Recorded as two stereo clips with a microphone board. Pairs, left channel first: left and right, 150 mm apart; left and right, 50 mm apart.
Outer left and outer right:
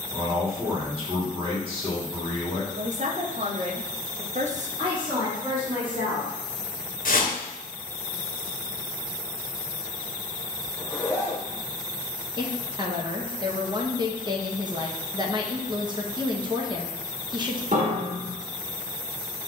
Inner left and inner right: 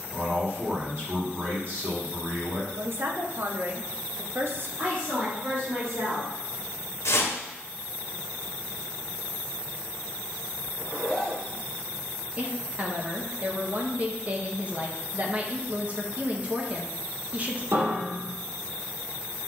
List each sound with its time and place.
0.1 s a man speaking: 40° right (ahead or behind), 1.9 m
2.8 s a woman speaking: 55° right (ahead or behind), 0.7 m
4.8 s a woman speaking: 55° right (ahead or behind), 2 m
7.0 s a whoosh: 70° left (ahead or behind), 0.9 m
10.8 s a zipper: 15° left (ahead or behind), 1.2 m
12.4 s a woman speaking: 30° right (ahead or behind), 0.8 m
17.7 s a piano: 60° right (ahead or behind), 1.6 m